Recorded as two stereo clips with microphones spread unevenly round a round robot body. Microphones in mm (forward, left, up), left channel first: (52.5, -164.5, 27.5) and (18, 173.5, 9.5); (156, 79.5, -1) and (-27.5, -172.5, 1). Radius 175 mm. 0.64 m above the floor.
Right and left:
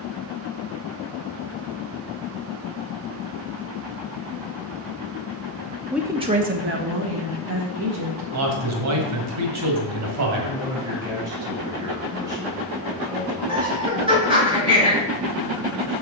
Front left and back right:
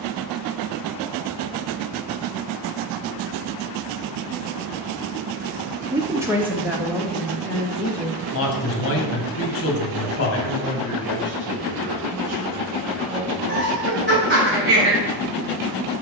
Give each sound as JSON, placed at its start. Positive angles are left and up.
{"t": 5.9, "sound": "a woman speaking", "azimuth_deg": 180, "distance_m": 0.7}
{"t": 8.3, "sound": "a man speaking", "azimuth_deg": 90, "distance_m": 1.7}
{"t": 10.4, "sound": "a man speaking", "azimuth_deg": 175, "distance_m": 3.5}
{"t": 13.5, "sound": "laughter", "azimuth_deg": 170, "distance_m": 3.0}